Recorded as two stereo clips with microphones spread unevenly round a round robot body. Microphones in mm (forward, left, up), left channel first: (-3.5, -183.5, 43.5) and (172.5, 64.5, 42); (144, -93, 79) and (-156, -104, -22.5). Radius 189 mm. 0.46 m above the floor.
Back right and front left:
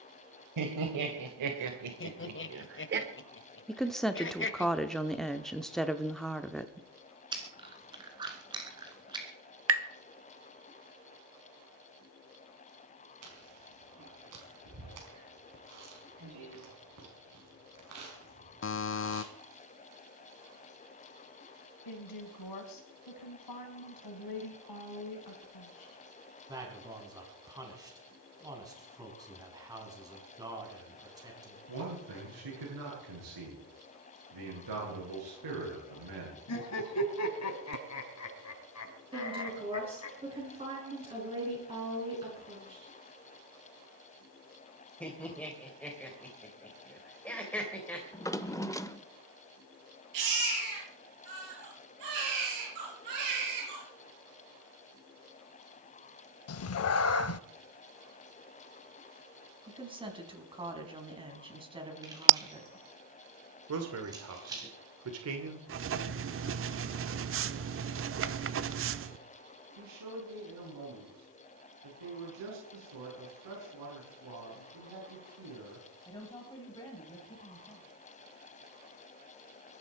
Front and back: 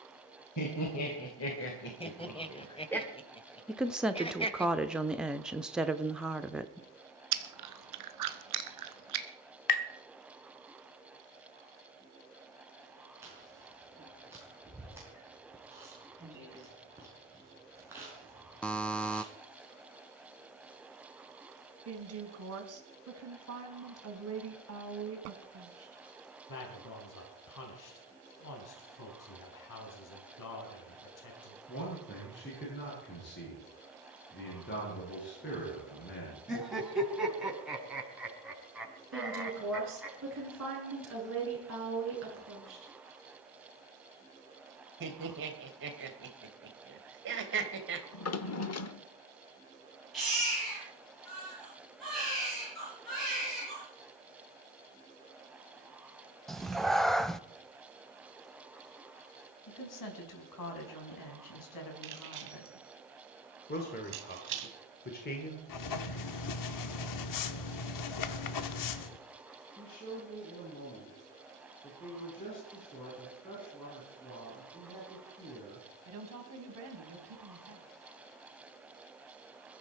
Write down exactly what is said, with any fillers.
He consented to a cottage on the edge instead of in the heart of it. In due course, the confinement of Lady Fowey approached. Vagabonds are punished. Honest folks who have houses are guarded and protected. One thing she could not concede: the indomitable spirit of the men. In due course, the confinement of Lady Fowey approached. He consented to a cottage on the edge instead of in the heart of it. Rosemary talked, which gave him... He showed me in a moment that they were just the sort of freshwater frog he had to fear. I don't offer you brandy, you're keeping it back.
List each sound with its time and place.
0.6 s laughter: 50° left, 2.5 m; by 3.0 s 105° left, 1.4 m
2.0 s laughter: 75° right, 2.5 m
3.7 s a woman speaking: 145° left, 0.8 m
7.3 s chewing: 135° left, 1.2 m
9.7 s tapping: 30° left, 1.4 m
13.2 s chewing: 100° left, 4 m
18.6 s a buzzer: 75° right, 0.5 m
21.9 s a woman speaking: 145° right, 4 m
26.5 s a man speaking: 25° right, 4 m
31.7 s a man speaking: 65° left, 8.5 m
36.5 s laughter: 95° right, 5 m
39.1 s a woman speaking: 130° left, 6.5 m
45.0 s laughter: 150° left, 2.5 m
48.1 s a drawer: 45° right, 0.9 m
50.1 s a baby crying: 95° left, 8 m
56.5 s a cat meowing: 80° right, 0.5 m
59.7 s a woman speaking: 20° right, 4.5 m
62.0 s keys jangling: 135° left, 2 m
63.7 s a man speaking: 75° left, 2 m
65.7 s writing: 25° left, 0.9 m
69.8 s a man speaking: 80° left, 6 m
76.0 s a woman speaking: 155° left, 3.5 m